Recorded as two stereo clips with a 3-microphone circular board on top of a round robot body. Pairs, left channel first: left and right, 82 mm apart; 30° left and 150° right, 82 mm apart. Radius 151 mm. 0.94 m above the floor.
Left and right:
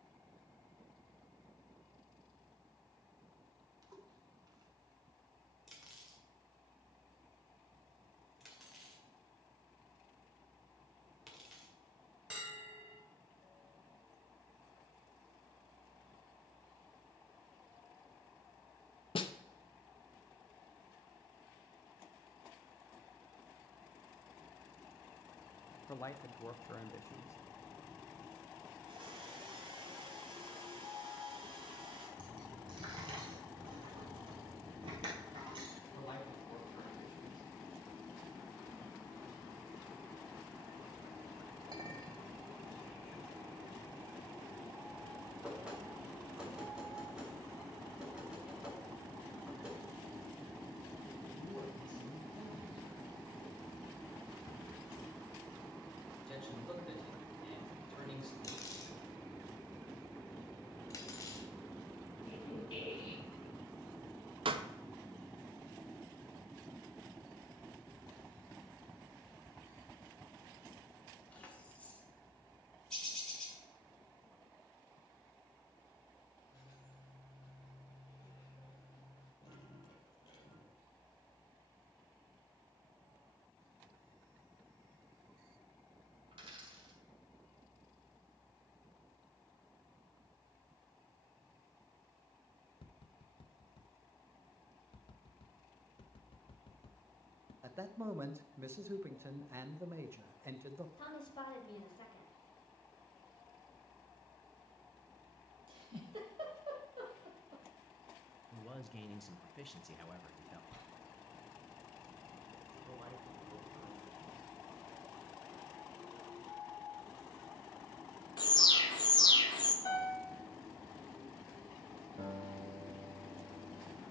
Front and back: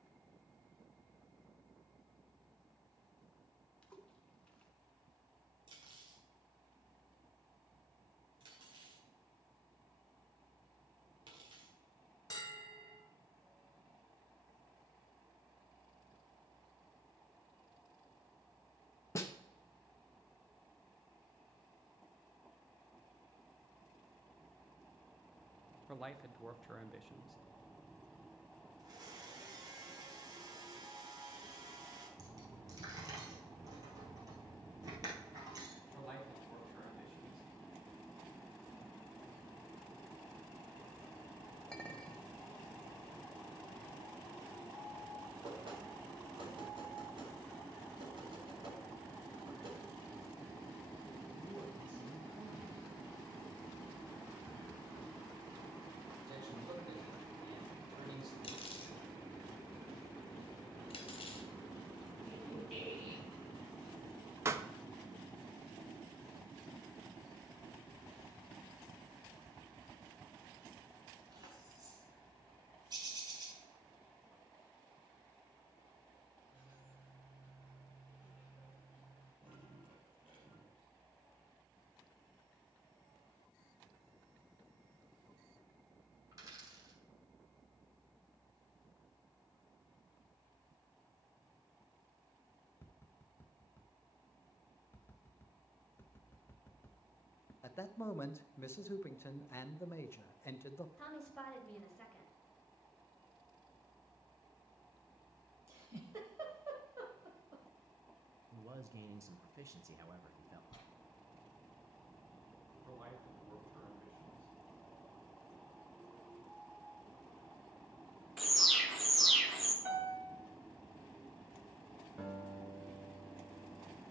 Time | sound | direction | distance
3.8 | a splash | 45° right | 1.1 m
5.7 | cutlery clinking | straight behind | 2 m
12.3 | a bell | 15° right | 1.7 m
19.1 | a snare drum | 90° left | 0.6 m
25.9 | a man speaking | 120° left | 0.6 m
28.8 | a blender | 110° right | 1.5 m
32.2 | a dropped coin | 110° right | 1.4 m
35.9 | a man speaking | 125° left | 4 m
41.7 | a clink | 50° right | 1.0 m
45.4 | knocking | 170° right | 3 m
51.4 | a man speaking | 130° left | 4.5 m
56.3 | a man speaking | 170° left | 4.5 m
58.4 | cutlery clinking | 35° left | 1.1 m
62.2 | a squeak | 125° left | 4 m
64.5 | a pop | 90° right | 0.6 m
71.3 | keys jangling | 165° left | 1.5 m
72.9 | a bird | 170° left | 5 m
76.5 | a squeak | 135° left | 4 m
79.4 | dripping | 130° left | 4.5 m
86.3 | a dropped coin | 105° right | 1.7 m
92.8 | tapping | 95° left | 0.5 m
97.6 | a man speaking | 30° right | 0.6 m
101.0 | a woman speaking | 115° left | 2.5 m
105.7 | a giggle | 100° right | 0.9 m
108.5 | a man speaking | 175° left | 0.7 m
110.7 | tearing paper | 5° right | 1.3 m
112.8 | a man speaking | 85° right | 3 m
118.4 | an alarm | 120° left | 1.2 m
119.8 | a piano | 135° left | 1.4 m
122.2 | a guitar | 75° right | 0.8 m